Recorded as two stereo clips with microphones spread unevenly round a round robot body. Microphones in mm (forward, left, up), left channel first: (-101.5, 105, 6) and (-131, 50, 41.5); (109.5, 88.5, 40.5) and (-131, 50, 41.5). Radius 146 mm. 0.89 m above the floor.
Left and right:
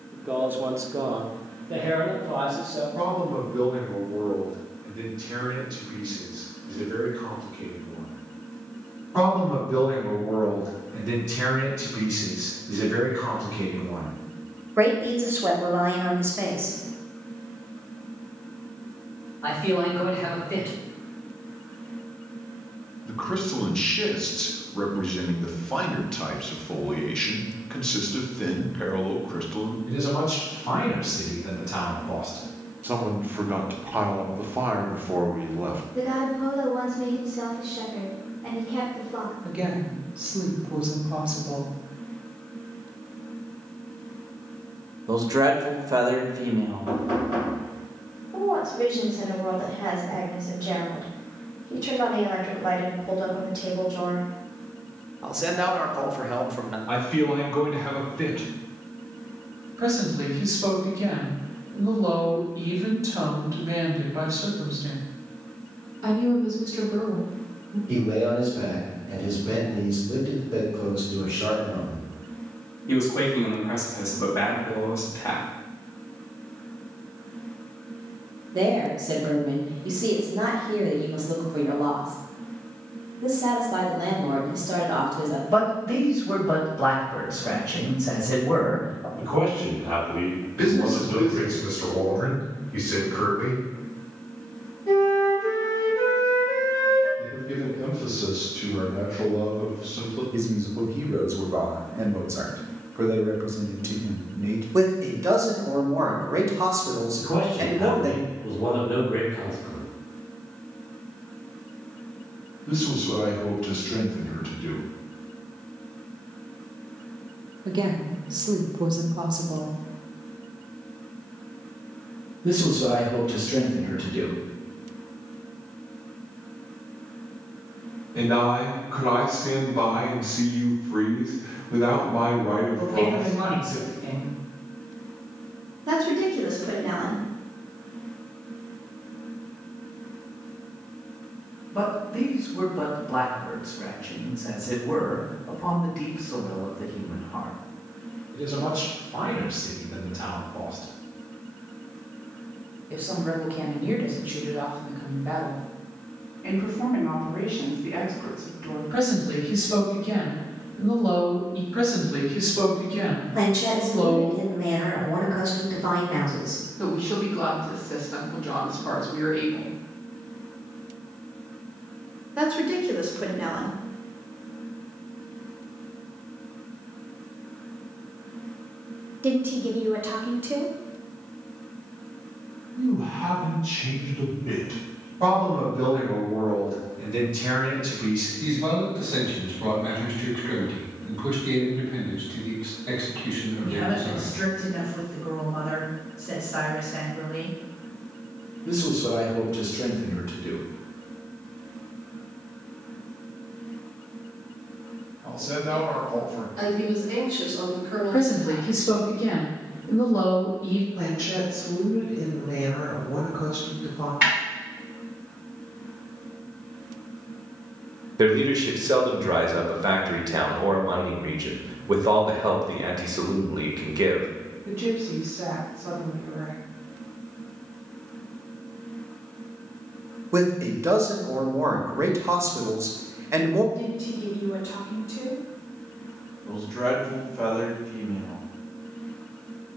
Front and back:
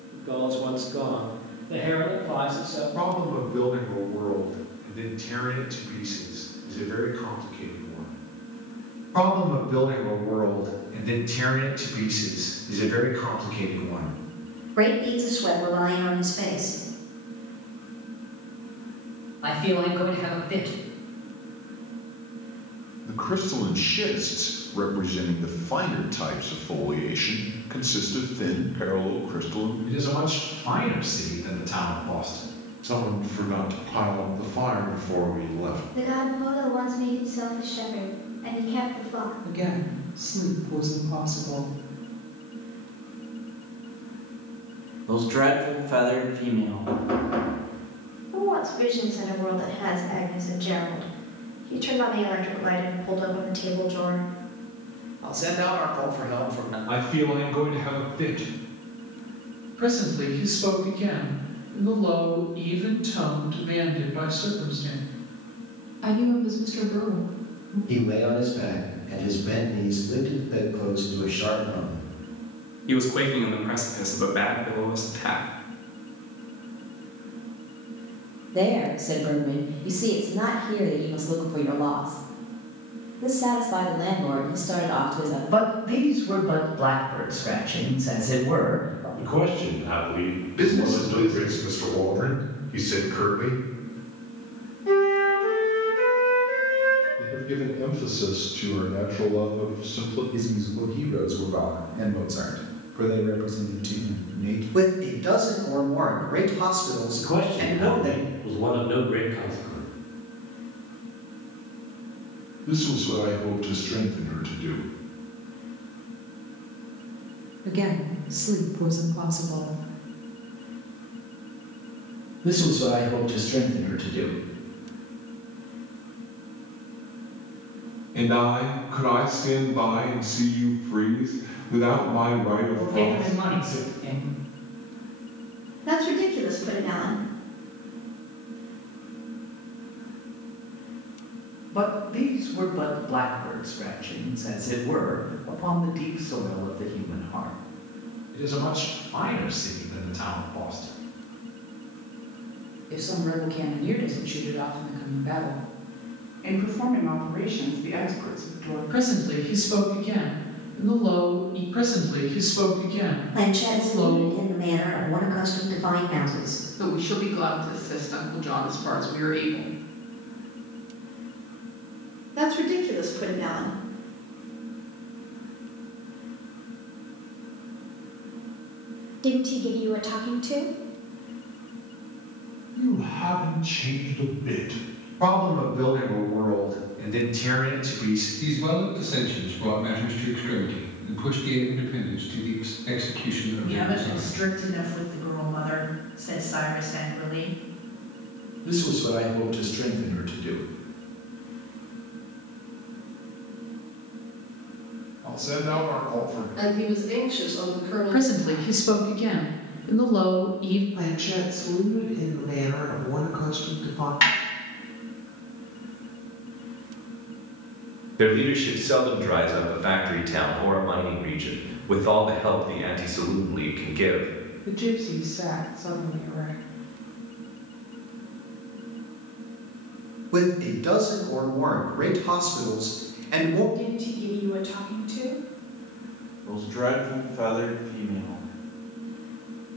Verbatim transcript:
Gulls once gone, the heron applies itself. The problem of building a world and then tearing it to pieces is a very complicated one. The problem of building a world and then tearing it to pieces is a very complicated one. Great beads of sweat were lying on his face. I feel I'm going to have a fit. The crystalline schists, representing the finer types of foliation, consist of thin, parallel crystalline. It is a much finer city than the town of Boston. Someone forgot to pile up the fire before we left. The god Apollo once made himself a shepherd, and he kept the flock. Again, sleep was impossible. Those dreadful feathered female. Who wants visions in a world that has Agnes and Gerald? He turned on the electric light and pulled open the table drawer. I'll send out our call for help from... I feel I am going to have a fit. Presently he spoke again, in the low, even tone demanded by circumstance. I knew him as Mister Burwell. He lay on his back, and his bent knees lifted the bedclothes into a sharp moan. He was quaking on the precipice of a bad billows attack. There, said Bergman, you see it's not here that you must look for your loss. This satisfied the landlord, and he started off to his other... But these were but blackbird scratchings, as it were. The question, happily, business is business, Mister Waldron, he said curtly. They have given emphasis to our natural love of simplicity. His musical heroes were Bach and Mozart, for they represented to him nature. With a dozen or more great hospitals... The question, and more than... was one of no great consequence. This was what I hoped to strengthen her to do. Again, sleep was impossible. This was what I hoped to strengthen her to do. And I, could I stand by and see you freeze without my right of frost? We'll give him his money, said the king. That's ridiculous, put in Alan. But these were but blackbird scratchings, as it were, upon the deep soil of the human heart. It is a much finer city than the town of Boston. If some rebel cannoneer doesn't shoot it off in the coming battle. In performing operations, the experts of Dwarf... Presently he spoke again, in the low... E Presently he spoke again. Planchet saluted in the manner of one accustomed to fine houses. So we shall be glad to assist Uncle John as far as we are able. That's ridiculous, put in Ellen. Didn't he give you a talking to? You haven't changed a bit. Problem of building a world and then tearing it to pieces. These violent dissensions brought matters to extremity and pushed the independents to the ex execution of you their design. You haven't been strict enough with the girl, Mother, said Cyrus angrily. This was what I hoped to strengthen her to do. I'll send out our call for... And he was anxious on the colonel... Presently he spoke again, in the low, even... Planchet saluted in the manner of one accustomed to fine... Their leadership seldom dries up a factory town or a mining region with all the help the Anti-Saloon League can give. The gypsies sat suddenly erect. With a dozen or more great hospitals and more... Didn't he give you a talking to? Those dreadful feathered female.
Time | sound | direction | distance
0.1 | a man speaking | 145° left | 0.7 m
3.0 | a man speaking | 80° right | 0.7 m
9.1 | a man speaking | 35° right | 1.6 m
14.8 | a woman speaking | 170° left | 0.8 m
19.4 | a man speaking | 65° left | 1.4 m
23.1 | a man speaking | 85° left | 0.6 m
29.9 | a man speaking | 30° right | 1.8 m
32.8 | a man speaking | 155° left | 0.7 m
35.9 | a woman speaking | 10° right | 1.0 m
39.4 | a woman speaking | 145° left | 1.1 m
45.1 | a man speaking | 165° right | 0.6 m
46.9 | knocking | 90° right | 1.4 m
48.3 | a woman speaking | straight ahead | 1.1 m
55.2 | a man speaking | 145° left | 0.8 m
56.9 | a man speaking | 115° left | 0.8 m
59.8 | a woman speaking | 175° right | 1.0 m
66.0 | a woman speaking | 60° right | 1.1 m
67.9 | a man speaking | 30° right | 1.4 m
72.9 | a man speaking | 35° left | 0.8 m
78.5 | a woman speaking | 105° right | 0.6 m
85.5 | a man speaking | 40° right | 1.5 m
89.2 | a man speaking | 75° right | 1.1 m
90.6 | a man speaking | 20° right | 1.6 m
94.9 | a flute | 5° right | 0.6 m
97.2 | a man speaking | 20° left | 0.6 m
100.3 | a man speaking | 175° left | 0.8 m
104.7 | a man speaking | straight behind | 0.8 m
107.2 | a man speaking | 25° left | 1.2 m
112.7 | a man speaking | 65° left | 0.9 m
117.7 | a woman speaking | 145° right | 0.5 m
122.4 | a man speaking | 65° right | 0.9 m
128.1 | a man speaking | 55° right | 1.3 m
132.8 | a man speaking | 80° right | 1.4 m
135.9 | a woman speaking | 85° right | 0.5 m
141.7 | a man speaking | 40° left | 0.8 m
148.3 | a man speaking | 35° right | 1.3 m
152.9 | a woman speaking | 155° left | 1.2 m
156.4 | a woman speaking | 35° right | 1.3 m
158.9 | a woman speaking | 25° right | 1.7 m
161.7 | a woman speaking | 65° right | 1.6 m
163.3 | a woman speaking | 50° right | 1.1 m
166.8 | a woman speaking | 30° left | 0.9 m
172.4 | a woman speaking | 140° left | 1.0 m
179.2 | a woman speaking | 145° left | 0.5 m
182.8 | a man speaking | 25° right | 1.8 m
185.2 | a man speaking | 70° right | 1.4 m
188.4 | a man speaking | 65° right | 1.4 m
193.6 | a woman speaking | 25° right | 1.4 m
198.7 | a man speaking | 15° left | 1.1 m
205.2 | a man speaking | 45° right | 1.5 m
206.6 | a woman speaking | 75° right | 1.4 m
208.1 | a woman speaking | 30° left | 0.7 m
210.9 | a woman speaking | 20° right | 0.6 m
214.2 | a snare drum | 30° right | 1.8 m
218.2 | a man speaking | 160° right | 0.6 m
224.7 | a woman speaking | 50° right | 0.7 m
230.3 | a man speaking | straight behind | 0.7 m
233.8 | a woman speaking | 60° left | 1.4 m
236.5 | a man speaking | 80° left | 1.1 m